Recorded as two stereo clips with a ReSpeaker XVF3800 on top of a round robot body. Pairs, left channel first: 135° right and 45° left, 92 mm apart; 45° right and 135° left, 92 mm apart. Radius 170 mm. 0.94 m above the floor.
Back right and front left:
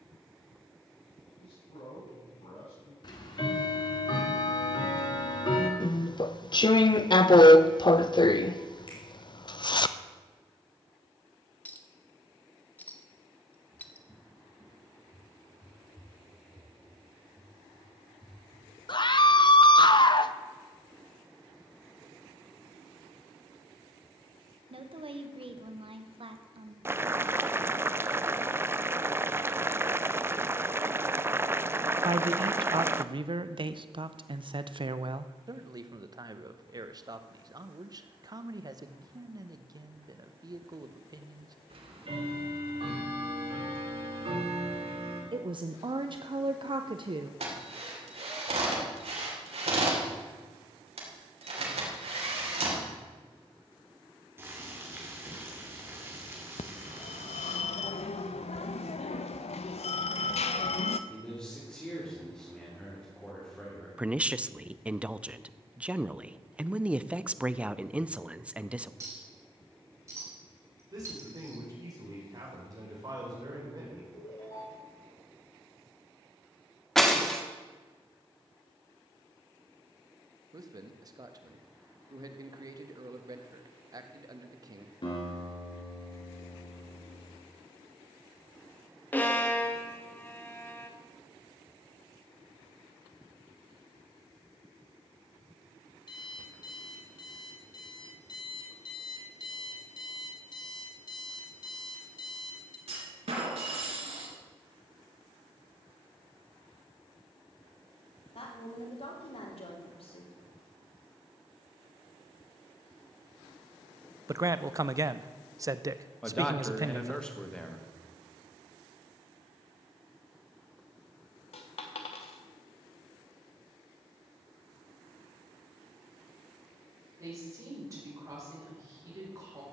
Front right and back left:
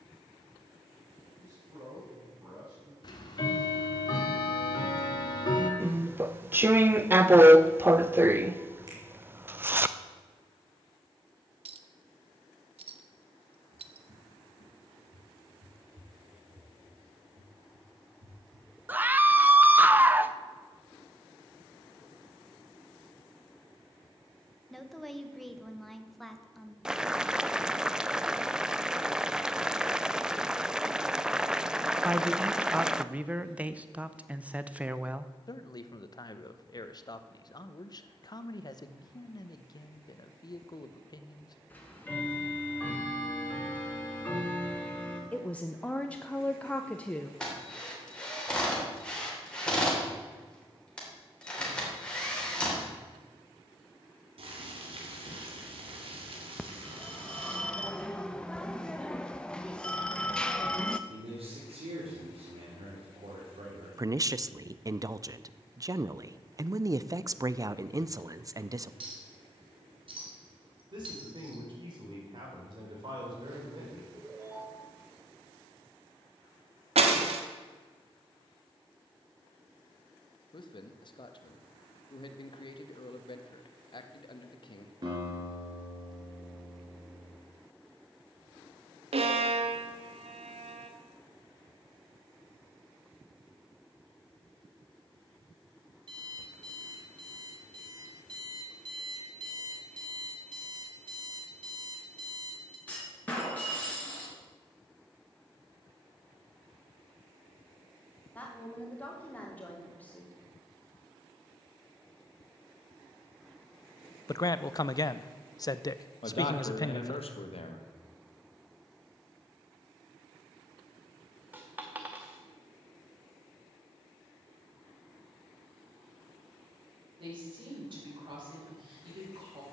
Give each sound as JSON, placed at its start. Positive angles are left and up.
{"t": 1.4, "sound": "a man speaking", "azimuth_deg": -160, "distance_m": 8.5}
{"t": 3.0, "sound": "ticking", "azimuth_deg": -90, "distance_m": 1.2}
{"t": 5.8, "sound": "chewing", "azimuth_deg": -160, "distance_m": 0.7}
{"t": 8.9, "sound": "a finger snap", "azimuth_deg": -170, "distance_m": 4.0}
{"t": 11.7, "sound": "a clink", "azimuth_deg": 150, "distance_m": 0.8}
{"t": 14.1, "sound": "a cupboard door", "azimuth_deg": 135, "distance_m": 4.0}
{"t": 18.9, "sound": "a scream", "azimuth_deg": -155, "distance_m": 1.0}
{"t": 24.7, "sound": "a woman speaking", "azimuth_deg": 45, "distance_m": 1.6}
{"t": 26.9, "sound": "boiling", "azimuth_deg": 65, "distance_m": 0.7}
{"t": 32.0, "sound": "a man speaking", "azimuth_deg": 60, "distance_m": 0.9}
{"t": 35.5, "sound": "a man speaking", "azimuth_deg": 0, "distance_m": 1.1}
{"t": 41.7, "sound": "ticking", "azimuth_deg": 25, "distance_m": 2.5}
{"t": 45.3, "sound": "a woman speaking", "azimuth_deg": 30, "distance_m": 0.9}
{"t": 47.4, "sound": "a drill", "azimuth_deg": 35, "distance_m": 3.5}
{"t": 54.4, "sound": "boiling", "azimuth_deg": 110, "distance_m": 3.0}
{"t": 56.6, "sound": "a phone ringing", "azimuth_deg": -125, "distance_m": 0.5}
{"t": 61.1, "sound": "a man speaking", "azimuth_deg": 145, "distance_m": 4.0}
{"t": 64.0, "sound": "a woman speaking", "azimuth_deg": 115, "distance_m": 0.7}
{"t": 69.0, "sound": "a clink", "azimuth_deg": 105, "distance_m": 3.0}
{"t": 70.9, "sound": "a man speaking", "azimuth_deg": 95, "distance_m": 4.5}
{"t": 74.1, "sound": "a ringtone", "azimuth_deg": -160, "distance_m": 6.5}
{"t": 77.0, "sound": "breaking glass", "azimuth_deg": 140, "distance_m": 1.4}
{"t": 80.5, "sound": "a man speaking", "azimuth_deg": -5, "distance_m": 1.1}
{"t": 85.0, "sound": "a guitar", "azimuth_deg": -175, "distance_m": 3.5}
{"t": 89.1, "sound": "a violin", "azimuth_deg": 150, "distance_m": 1.0}
{"t": 96.1, "sound": "an alarm clock", "azimuth_deg": 180, "distance_m": 1.9}
{"t": 102.9, "sound": "a clunk", "azimuth_deg": 30, "distance_m": 3.5}
{"t": 108.3, "sound": "a woman speaking", "azimuth_deg": -120, "distance_m": 3.5}
{"t": 114.3, "sound": "a man speaking", "azimuth_deg": -5, "distance_m": 0.7}
{"t": 116.2, "sound": "a man speaking", "azimuth_deg": -55, "distance_m": 1.6}
{"t": 121.5, "sound": "a dropped coin", "azimuth_deg": -150, "distance_m": 0.6}
{"t": 127.2, "sound": "a woman speaking", "azimuth_deg": 100, "distance_m": 5.5}